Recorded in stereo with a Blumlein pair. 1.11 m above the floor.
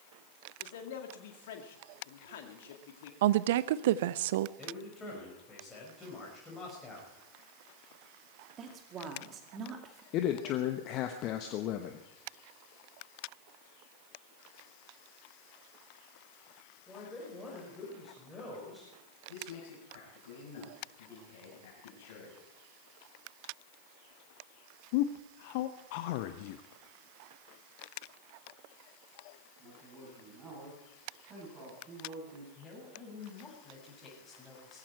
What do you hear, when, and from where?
0.6 s a man speaking: 55° left, 2 m
3.2 s a woman speaking: 55° right, 0.6 m
4.6 s a man speaking: 15° left, 6 m
8.6 s a woman speaking: 30° right, 2.5 m
10.1 s a man speaking: 35° left, 1.0 m
16.9 s a man speaking: 5° left, 5.5 m
19.3 s a man speaking: 55° left, 6 m
24.9 s a man speaking: 45° left, 0.7 m
29.6 s a man speaking: 25° right, 9.5 m
32.5 s a woman speaking: 15° left, 7 m